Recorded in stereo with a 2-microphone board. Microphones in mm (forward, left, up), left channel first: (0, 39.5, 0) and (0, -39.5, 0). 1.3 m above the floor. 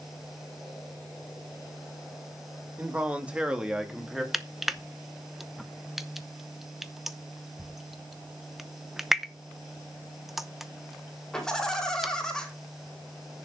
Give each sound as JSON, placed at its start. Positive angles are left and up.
{"t": 2.8, "sound": "a man speaking", "side_deg": -25, "distance_m": 1.7}
{"t": 4.3, "sound": "crushing", "side_deg": 0, "distance_m": 0.7}
{"t": 11.3, "sound": "laughter", "side_deg": 10, "distance_m": 4.0}